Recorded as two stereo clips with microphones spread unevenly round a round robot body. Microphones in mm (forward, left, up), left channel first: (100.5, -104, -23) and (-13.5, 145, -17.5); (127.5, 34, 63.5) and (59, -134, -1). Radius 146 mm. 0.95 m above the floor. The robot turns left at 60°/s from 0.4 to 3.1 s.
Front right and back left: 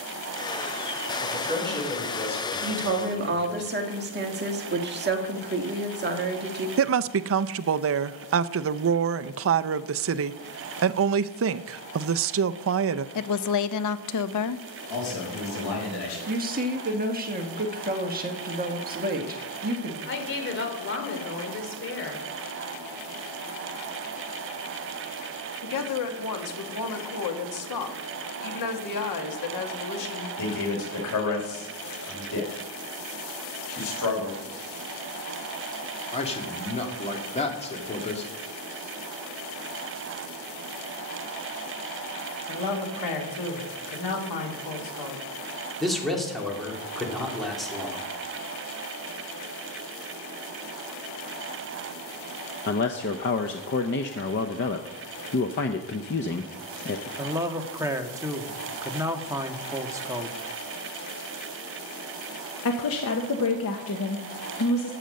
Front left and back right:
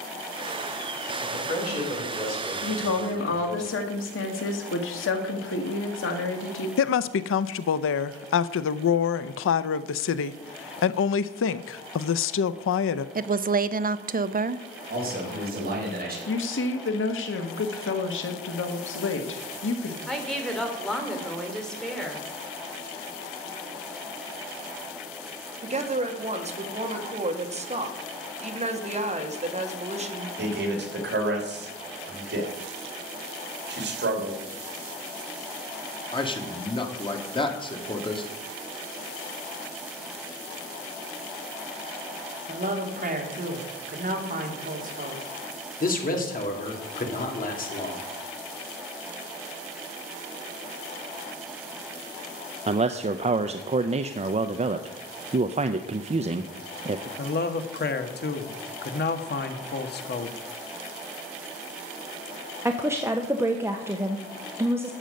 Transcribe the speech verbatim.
He told him all the circumstances which so completely exonerated you. It must be comfortable there after the roar and clatter of the city, and only think of the still quiet of... It was late in October. Also, he was delighted that I should... You see, the notion of good fellowship develops late. You can... I gave it up long ago in despair. Together at once with one accord and stop, even as the eyes that has volition... They gave it to the caress and death. To struggle. I should not like that, said Porthos. The love of prayer, too, could not find false fault. This rest, however, could not last long. Unless your powers of coordination are well developed, you will find it confusing if... The love of prayer, too, could not find false fault. I pushed out of the brake after him and was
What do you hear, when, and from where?
1.2 s a man speaking: 70° left, 7 m; by 3.6 s 45° right, 7 m
2.6 s a woman speaking: 90° left, 1.9 m; by 6.7 s 65° left, 1.9 m
6.8 s a woman speaking: 80° left, 0.5 m
13.2 s a woman speaking: 90° right, 0.6 m
14.9 s a man speaking: 80° right, 4 m
16.3 s a woman speaking: 60° left, 1.7 m
20.1 s a woman speaking: 20° right, 3 m
25.6 s a woman speaking: 70° right, 1.8 m
30.4 s a man speaking: 95° right, 3.5 m
36.1 s a man speaking: straight ahead, 2 m
42.5 s a man speaking: 80° right, 3 m
45.8 s a man speaking: 25° left, 2.5 m
52.7 s a man speaking: 105° right, 0.5 m
57.2 s a man speaking: 35° left, 1.4 m
62.6 s a woman speaking: 55° right, 1.2 m